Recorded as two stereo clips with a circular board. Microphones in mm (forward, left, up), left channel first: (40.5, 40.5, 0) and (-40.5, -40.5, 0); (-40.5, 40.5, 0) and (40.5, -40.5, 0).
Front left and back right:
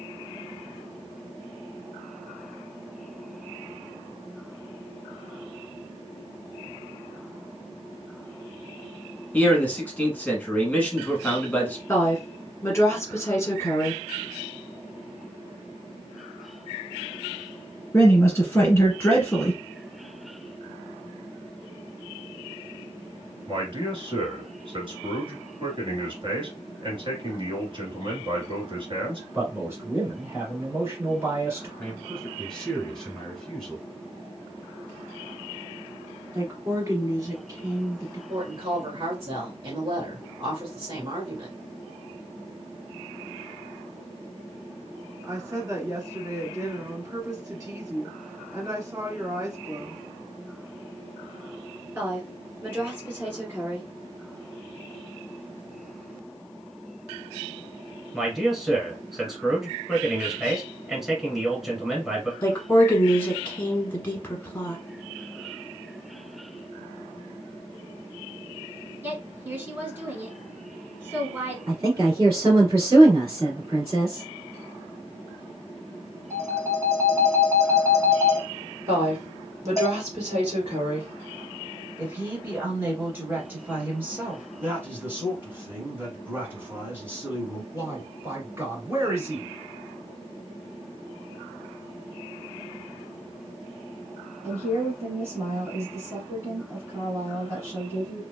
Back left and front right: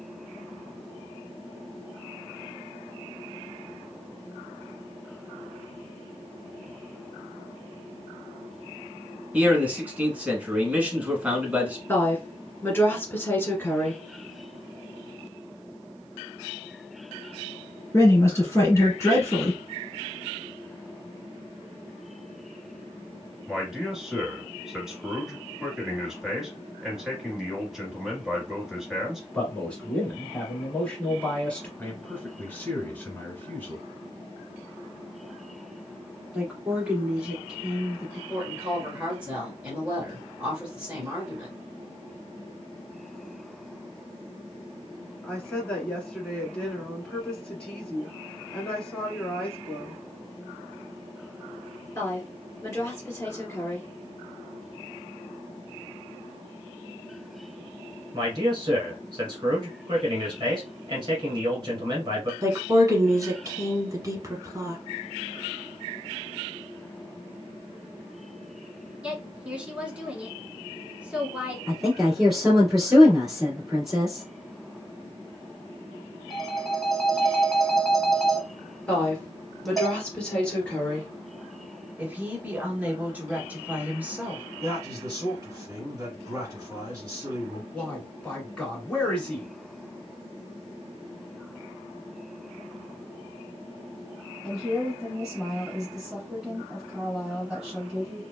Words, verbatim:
Here in the sixteenth century, missions were founded by the... Five. Madras potato curry. Rennie must have frightened her dreadfully. My dear sir, said Scrooge, quickening his pace, and taking the old gentleman by both his hands. But most women have an emotional bias. I am perfectly serious in my refusal. Like organ music came the Horton Culver Hartzell in the letter offers the same argument. I said that yesterday at dinner on purpose to tease you, and I saw your eyes glow. Five. Madras potato curry. My dear sir, said Scrooge, quickening his pace, and taking the old gentleman by both... Like organ music came the deep reply. Yet here she was doing it. So why... I think I hear someone pursuing us, said the princess. Five. Madras potato curry. If he be unable to rectify himself. That is the sort of thing that gratifies a silly woman. Why, by God, where is he? And here within the smile is the suffragan of Carlyle that shall give you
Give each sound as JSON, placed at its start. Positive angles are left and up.
{"t": 9.3, "sound": "a man speaking", "azimuth_deg": 0, "distance_m": 1.0}
{"t": 11.9, "sound": "a woman speaking", "azimuth_deg": 85, "distance_m": 1.4}
{"t": 17.9, "sound": "a man speaking", "azimuth_deg": 100, "distance_m": 1.8}
{"t": 23.5, "sound": "a man speaking", "azimuth_deg": -130, "distance_m": 1.6}
{"t": 29.3, "sound": "a man speaking", "azimuth_deg": -160, "distance_m": 1.7}
{"t": 31.8, "sound": "a man speaking", "azimuth_deg": 120, "distance_m": 1.6}
{"t": 36.3, "sound": "a woman speaking", "azimuth_deg": -120, "distance_m": 1.7}
{"t": 38.3, "sound": "a woman speaking", "azimuth_deg": -110, "distance_m": 1.9}
{"t": 45.2, "sound": "a woman speaking", "azimuth_deg": -150, "distance_m": 1.5}
{"t": 52.0, "sound": "a woman speaking", "azimuth_deg": 175, "distance_m": 2.0}
{"t": 58.1, "sound": "a man speaking", "azimuth_deg": -50, "distance_m": 1.3}
{"t": 62.4, "sound": "a woman speaking", "azimuth_deg": -15, "distance_m": 1.2}
{"t": 69.0, "sound": "a woman speaking", "azimuth_deg": -105, "distance_m": 1.0}
{"t": 71.7, "sound": "a woman speaking", "azimuth_deg": -125, "distance_m": 1.8}
{"t": 76.3, "sound": "a phone ringing", "azimuth_deg": -140, "distance_m": 0.9}
{"t": 78.9, "sound": "a woman speaking", "azimuth_deg": -155, "distance_m": 1.6}
{"t": 82.0, "sound": "a woman speaking", "azimuth_deg": -95, "distance_m": 1.4}
{"t": 84.6, "sound": "a man speaking", "azimuth_deg": -75, "distance_m": 1.6}
{"t": 87.7, "sound": "a man speaking", "azimuth_deg": -160, "distance_m": 1.7}
{"t": 94.4, "sound": "a woman speaking", "azimuth_deg": -125, "distance_m": 1.3}